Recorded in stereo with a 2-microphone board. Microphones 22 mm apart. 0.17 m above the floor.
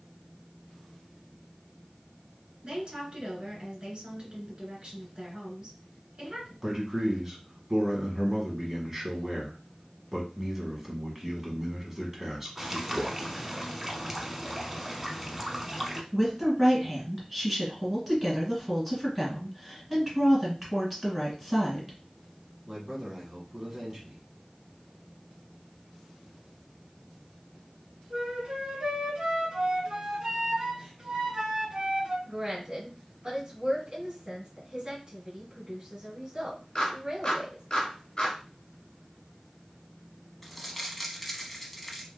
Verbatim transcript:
They talked it over as they sauntered in the direction of their homes. It happened. By degrees, Laura and her mother began to show wear, but neither of them would yield a minute of their task to thought. With the right hand she should hold together the folds of her gown and draw them towards the right side. My brother, I hope, will avenge me. Granted, but it's work in the sense that his activity produces a result. Railways.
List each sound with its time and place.
2.6 s a woman speaking: 45° right (ahead or behind), 2.5 m
6.6 s a man speaking: 15° right (ahead or behind), 1.1 m
12.6 s a bird: 10° right (ahead or behind), 0.7 m
16.1 s a woman speaking: 10° right (ahead or behind), 1.5 m
22.7 s a man speaking: 20° right (ahead or behind), 1.1 m
28.1 s a flute: 35° right (ahead or behind), 1.8 m
32.3 s a woman speaking: 30° right (ahead or behind), 1.9 m
36.8 s a clap: 40° left (ahead or behind), 1.5 m
40.4 s crumpling: 5° left (ahead or behind), 0.9 m